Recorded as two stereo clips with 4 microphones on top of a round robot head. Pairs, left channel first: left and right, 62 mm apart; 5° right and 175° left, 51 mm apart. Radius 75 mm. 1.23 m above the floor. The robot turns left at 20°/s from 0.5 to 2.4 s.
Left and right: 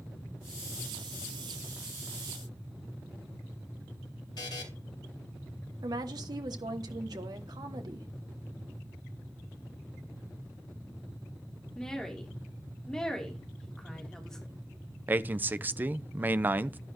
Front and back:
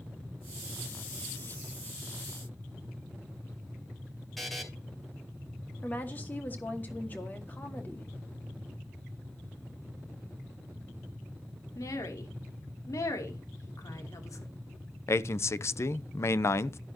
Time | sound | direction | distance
4.4 | a buzzer | 80° left | 3.5 m
5.8 | a woman speaking | 70° right | 2 m
11.8 | a woman speaking | 10° left | 3 m
15.1 | a man speaking | 30° right | 0.8 m